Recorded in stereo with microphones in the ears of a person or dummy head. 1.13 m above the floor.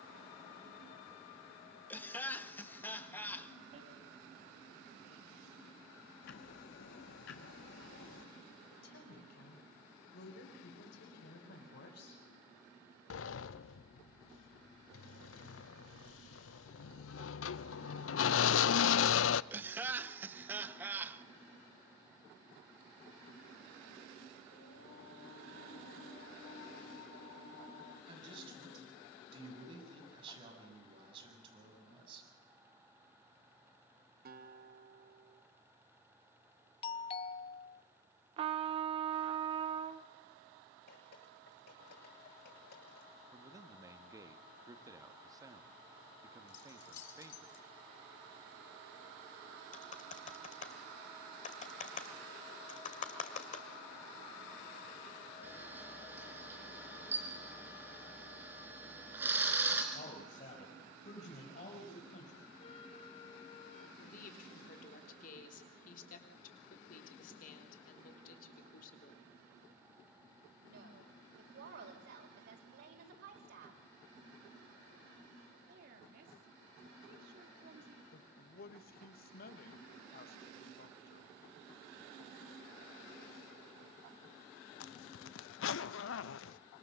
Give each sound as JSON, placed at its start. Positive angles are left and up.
{"t": 1.9, "sound": "laughter", "side_deg": 15, "distance_m": 1.6}
{"t": 3.7, "sound": "hammering", "side_deg": -45, "distance_m": 3.5}
{"t": 6.2, "sound": "ticking", "side_deg": 70, "distance_m": 1.4}
{"t": 8.7, "sound": "a woman speaking", "side_deg": 65, "distance_m": 4.0}
{"t": 13.1, "sound": "a sliding door", "side_deg": 80, "distance_m": 0.5}
{"t": 19.5, "sound": "laughter", "side_deg": -10, "distance_m": 1.0}
{"t": 24.5, "sound": "singing", "side_deg": 90, "distance_m": 3.5}
{"t": 28.1, "sound": "a man speaking", "side_deg": -30, "distance_m": 7.5}
{"t": 34.2, "sound": "a guitar", "side_deg": -50, "distance_m": 1.1}
{"t": 36.8, "sound": "a doorbell", "side_deg": 25, "distance_m": 0.6}
{"t": 38.4, "sound": "a trumpet", "side_deg": -30, "distance_m": 0.5}
{"t": 40.9, "sound": "dripping", "side_deg": 65, "distance_m": 7.5}
{"t": 43.3, "sound": "a man speaking", "side_deg": -20, "distance_m": 1.3}
{"t": 46.5, "sound": "keys jangling", "side_deg": 70, "distance_m": 2.5}
{"t": 49.7, "sound": "typing on a keyboard", "side_deg": 45, "distance_m": 1.6}
{"t": 55.4, "sound": "a camera shutter", "side_deg": -10, "distance_m": 4.0}
{"t": 59.9, "sound": "a man speaking", "side_deg": 50, "distance_m": 5.0}
{"t": 62.6, "sound": "a flute", "side_deg": 40, "distance_m": 3.0}
{"t": 64.0, "sound": "a woman speaking", "side_deg": 55, "distance_m": 3.0}
{"t": 70.6, "sound": "a woman speaking", "side_deg": -70, "distance_m": 5.0}
{"t": 75.7, "sound": "a woman speaking", "side_deg": -55, "distance_m": 2.5}
{"t": 78.1, "sound": "a man speaking", "side_deg": 50, "distance_m": 1.6}
{"t": 84.8, "sound": "a zipper", "side_deg": 85, "distance_m": 0.6}